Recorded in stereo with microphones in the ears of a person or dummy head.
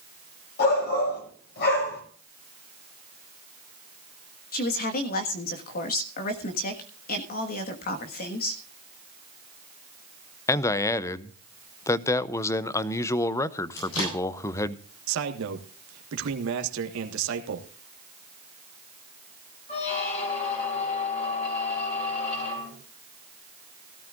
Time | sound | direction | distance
0.6 | a shout | 55° left (ahead or behind) | 6.5 m
4.5 | a woman speaking | 45° left (ahead or behind) | 1.6 m
10.5 | a man speaking | 20° left (ahead or behind) | 0.6 m
13.8 | a microwave | 90° left | 9.5 m
15.1 | a man speaking | 70° right (ahead or behind) | 1.5 m
19.7 | a squeak | 35° left (ahead or behind) | 5 m